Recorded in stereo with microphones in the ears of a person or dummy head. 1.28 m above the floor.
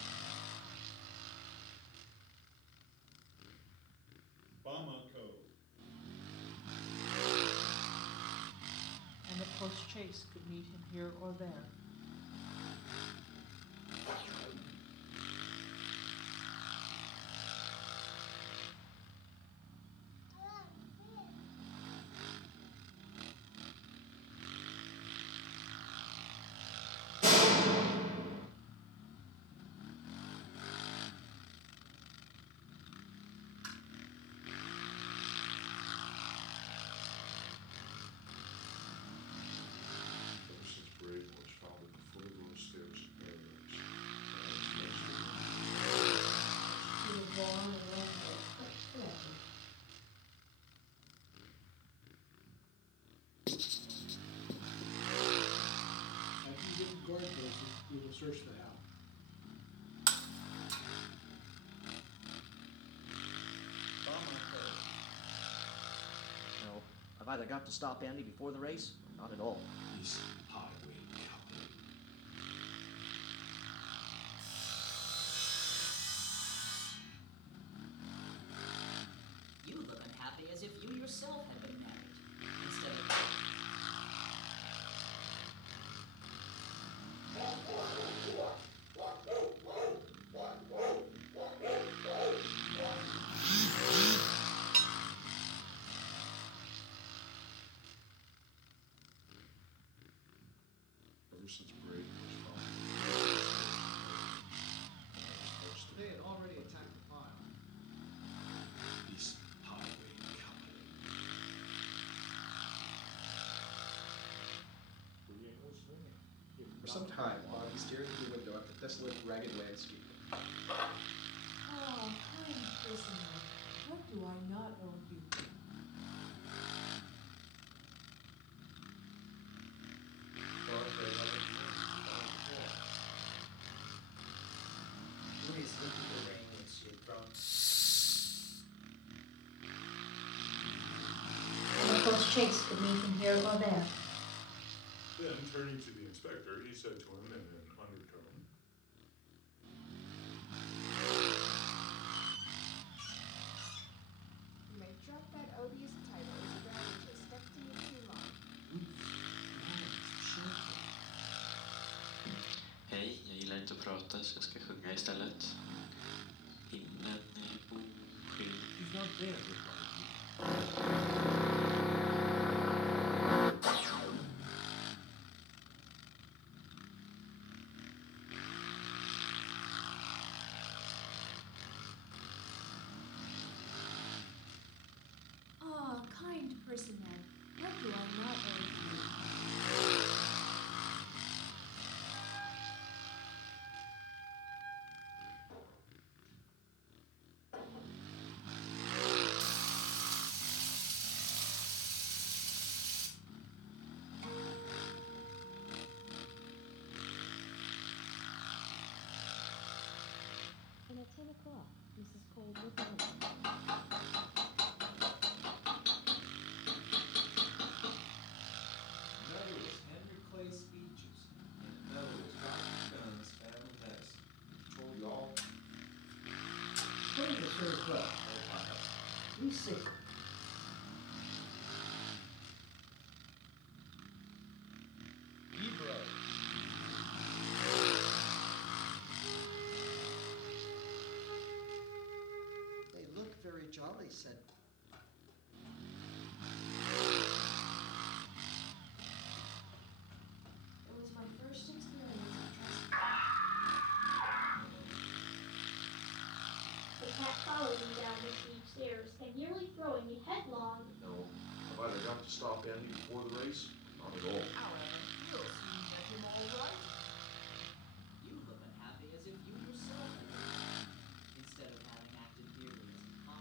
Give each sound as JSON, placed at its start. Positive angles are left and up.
{"t": 4.6, "sound": "a man speaking", "side_deg": -40, "distance_m": 3.0}
{"t": 9.3, "sound": "a woman speaking", "side_deg": -5, "distance_m": 1.6}
{"t": 14.0, "sound": "a whoosh", "side_deg": 40, "distance_m": 1.2}
{"t": 20.3, "sound": "a child speaking", "side_deg": 70, "distance_m": 1.8}
{"t": 27.2, "sound": "a door slam", "side_deg": -35, "distance_m": 1.3}
{"t": 33.6, "sound": "tapping", "side_deg": -75, "distance_m": 5.5}
{"t": 40.5, "sound": "a man speaking", "side_deg": -50, "distance_m": 3.5}
{"t": 47.0, "sound": "a woman speaking", "side_deg": 30, "distance_m": 7.0}
{"t": 53.5, "sound": "writing", "side_deg": 40, "distance_m": 0.7}
{"t": 56.4, "sound": "a man speaking", "side_deg": 85, "distance_m": 2.0}
{"t": 60.1, "sound": "breaking glass", "side_deg": -65, "distance_m": 1.1}
{"t": 64.0, "sound": "a man speaking", "side_deg": 75, "distance_m": 3.0}
{"t": 66.6, "sound": "a man speaking", "side_deg": 10, "distance_m": 0.9}
{"t": 69.9, "sound": "a man speaking", "side_deg": 25, "distance_m": 3.0}
{"t": 74.4, "sound": "sawing", "side_deg": -60, "distance_m": 3.0}
{"t": 79.6, "sound": "a man speaking", "side_deg": -80, "distance_m": 2.5}
{"t": 83.1, "sound": "a clap", "side_deg": 65, "distance_m": 6.0}
{"t": 87.3, "sound": "a dog barking", "side_deg": -35, "distance_m": 6.0}
{"t": 93.3, "sound": "a phone buzzing", "side_deg": -25, "distance_m": 0.7}
{"t": 94.7, "sound": "dishes clattering", "side_deg": -35, "distance_m": 0.9}
{"t": 101.3, "sound": "a man speaking", "side_deg": -85, "distance_m": 1.8}
{"t": 105.9, "sound": "a man speaking", "side_deg": -75, "distance_m": 1.4}
{"t": 109.1, "sound": "a man speaking", "side_deg": -75, "distance_m": 2.5}
{"t": 115.3, "sound": "a man speaking", "side_deg": -40, "distance_m": 0.9}
{"t": 116.8, "sound": "a man speaking", "side_deg": -85, "distance_m": 3.0}
{"t": 120.3, "sound": "dishes clattering", "side_deg": 10, "distance_m": 1.4}
{"t": 121.7, "sound": "a woman speaking", "side_deg": -40, "distance_m": 3.0}
{"t": 125.3, "sound": "snoring", "side_deg": 90, "distance_m": 2.0}
{"t": 130.7, "sound": "a man speaking", "side_deg": 70, "distance_m": 4.5}
{"t": 135.4, "sound": "a man speaking", "side_deg": 60, "distance_m": 5.5}
{"t": 137.3, "sound": "a hiss", "side_deg": 20, "distance_m": 1.1}
{"t": 141.8, "sound": "a woman speaking", "side_deg": -5, "distance_m": 5.5}
{"t": 145.2, "sound": "a man speaking", "side_deg": 50, "distance_m": 3.0}
{"t": 152.1, "sound": "a squeak", "side_deg": 0, "distance_m": 5.5}
{"t": 154.7, "sound": "a woman speaking", "side_deg": 20, "distance_m": 1.7}
{"t": 158.7, "sound": "a man speaking", "side_deg": -60, "distance_m": 1.7}
{"t": 162.2, "sound": "singing", "side_deg": 75, "distance_m": 1.2}
{"t": 168.8, "sound": "a man speaking", "side_deg": 5, "distance_m": 1.1}
{"t": 170.4, "sound": "a drill", "side_deg": 0, "distance_m": 0.7}
{"t": 173.6, "sound": "a whoosh", "side_deg": 75, "distance_m": 1.5}
{"t": 185.6, "sound": "a woman speaking", "side_deg": -75, "distance_m": 1.9}
{"t": 192.1, "sound": "a trumpet", "side_deg": -65, "distance_m": 3.5}
{"t": 195.5, "sound": "a clink", "side_deg": 50, "distance_m": 6.0}
{"t": 199.4, "sound": "frying", "side_deg": -55, "distance_m": 3.0}
{"t": 204.2, "sound": "a guitar", "side_deg": -45, "distance_m": 2.0}
{"t": 210.9, "sound": "a woman speaking", "side_deg": 35, "distance_m": 0.6}
{"t": 212.6, "sound": "hammering", "side_deg": 45, "distance_m": 5.0}
{"t": 219.2, "sound": "a man speaking", "side_deg": 25, "distance_m": 7.5}
{"t": 225.4, "sound": "breathing", "side_deg": 65, "distance_m": 2.5}
{"t": 227.1, "sound": "a man speaking", "side_deg": 20, "distance_m": 8.0}
{"t": 229.8, "sound": "a piano", "side_deg": -70, "distance_m": 0.8}
{"t": 235.6, "sound": "a man speaking", "side_deg": 5, "distance_m": 1.4}
{"t": 239.2, "sound": "a flute", "side_deg": -75, "distance_m": 3.5}
{"t": 242.9, "sound": "a man speaking", "side_deg": -65, "distance_m": 1.7}
{"t": 244.5, "sound": "running footsteps", "side_deg": 25, "distance_m": 2.5}
{"t": 250.8, "sound": "a woman speaking", "side_deg": 20, "distance_m": 7.5}
{"t": 252.9, "sound": "a scream", "side_deg": -50, "distance_m": 4.0}
{"t": 257.0, "sound": "a woman speaking", "side_deg": -25, "distance_m": 3.5}
{"t": 261.0, "sound": "a man speaking", "side_deg": -20, "distance_m": 4.5}
{"t": 264.6, "sound": "a woman speaking", "side_deg": -70, "distance_m": 1.7}
{"t": 268.2, "sound": "a man speaking", "side_deg": 25, "distance_m": 7.5}